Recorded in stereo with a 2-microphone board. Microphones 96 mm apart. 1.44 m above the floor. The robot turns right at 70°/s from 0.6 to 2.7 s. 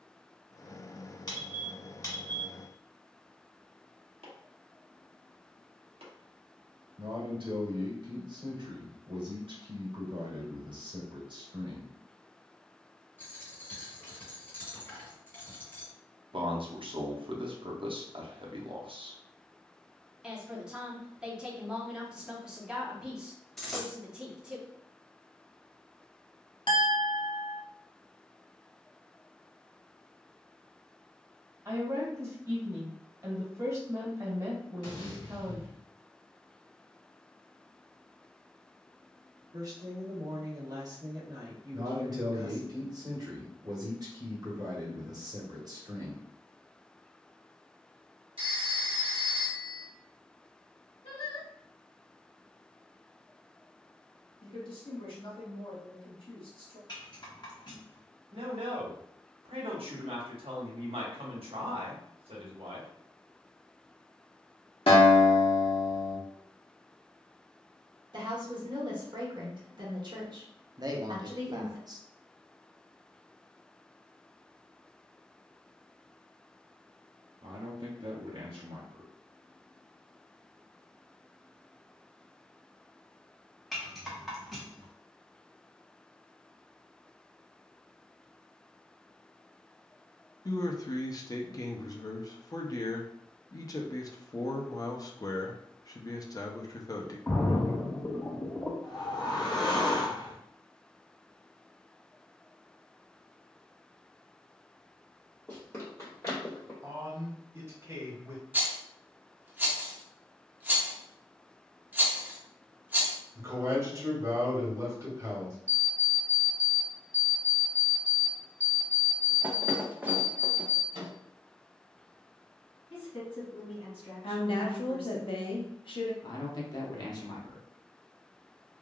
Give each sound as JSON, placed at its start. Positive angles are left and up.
{"t": 1.3, "sound": "a squeak", "side_deg": 40, "distance_m": 1.3}
{"t": 4.2, "sound": "chopping", "side_deg": -80, "distance_m": 0.8}
{"t": 7.0, "sound": "a man speaking", "side_deg": -55, "distance_m": 1.2}
{"t": 13.2, "sound": "a dropped coin", "side_deg": 20, "distance_m": 1.5}
{"t": 16.3, "sound": "a man speaking", "side_deg": -60, "distance_m": 0.6}
{"t": 20.2, "sound": "a woman speaking", "side_deg": -10, "distance_m": 0.8}
{"t": 23.6, "sound": "a dropped coin", "side_deg": 0, "distance_m": 1.0}
{"t": 26.7, "sound": "a clink", "side_deg": 55, "distance_m": 0.6}
{"t": 31.6, "sound": "a woman speaking", "side_deg": -30, "distance_m": 1.5}
{"t": 34.8, "sound": "an explosion", "side_deg": 50, "distance_m": 1.9}
{"t": 39.5, "sound": "a woman speaking", "side_deg": -40, "distance_m": 1.1}
{"t": 41.7, "sound": "a man speaking", "side_deg": -40, "distance_m": 1.3}
{"t": 48.4, "sound": "a phone ringing", "side_deg": -65, "distance_m": 1.1}
{"t": 51.0, "sound": "singing", "side_deg": 55, "distance_m": 1.5}
{"t": 54.4, "sound": "a woman speaking", "side_deg": 70, "distance_m": 1.7}
{"t": 56.9, "sound": "a rattle", "side_deg": 50, "distance_m": 1.1}
{"t": 58.3, "sound": "a man speaking", "side_deg": -75, "distance_m": 1.2}
{"t": 64.9, "sound": "a guitar", "side_deg": 70, "distance_m": 1.2}
{"t": 68.1, "sound": "a woman speaking", "side_deg": -50, "distance_m": 1.1}
{"t": 70.8, "sound": "a man speaking", "side_deg": -45, "distance_m": 0.5}
{"t": 77.4, "sound": "a man speaking", "side_deg": -60, "distance_m": 0.5}
{"t": 83.7, "sound": "a rattle", "side_deg": 0, "distance_m": 0.9}
{"t": 90.5, "sound": "a man speaking", "side_deg": 40, "distance_m": 0.5}
{"t": 97.3, "sound": "a splash", "side_deg": 20, "distance_m": 0.6}
{"t": 98.8, "sound": "a whoosh", "side_deg": 45, "distance_m": 0.7}
{"t": 105.5, "sound": "running footsteps", "side_deg": 20, "distance_m": 1.5}
{"t": 106.8, "sound": "a man speaking", "side_deg": -25, "distance_m": 1.5}
{"t": 108.5, "sound": "a rattle", "side_deg": -20, "distance_m": 0.6}
{"t": 113.3, "sound": "a man speaking", "side_deg": -30, "distance_m": 1.3}
{"t": 115.7, "sound": "an alarm clock", "side_deg": -15, "distance_m": 0.6}
{"t": 120.9, "sound": "a microwave", "side_deg": -65, "distance_m": 0.9}
{"t": 122.9, "sound": "a woman speaking", "side_deg": 75, "distance_m": 1.8}
{"t": 124.2, "sound": "a woman speaking", "side_deg": 60, "distance_m": 0.7}
{"t": 126.2, "sound": "a man speaking", "side_deg": 45, "distance_m": 0.8}